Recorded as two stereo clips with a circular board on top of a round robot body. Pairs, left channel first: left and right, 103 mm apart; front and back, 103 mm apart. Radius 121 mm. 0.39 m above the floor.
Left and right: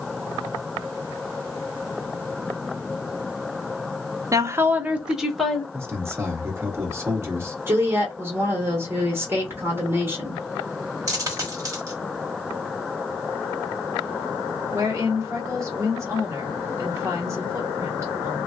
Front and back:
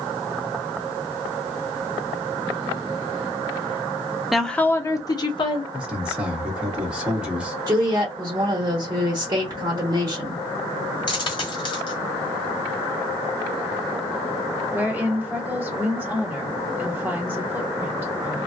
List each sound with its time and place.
4.3 s a woman speaking: 95° right, 0.8 m; by 5.6 s 5° left, 1.2 m
5.7 s a man speaking: 115° right, 1.5 m
7.7 s a woman speaking: 145° right, 1.2 m
11.1 s a dropped coin: 35° right, 1.4 m
14.7 s a woman speaking: 120° right, 1.6 m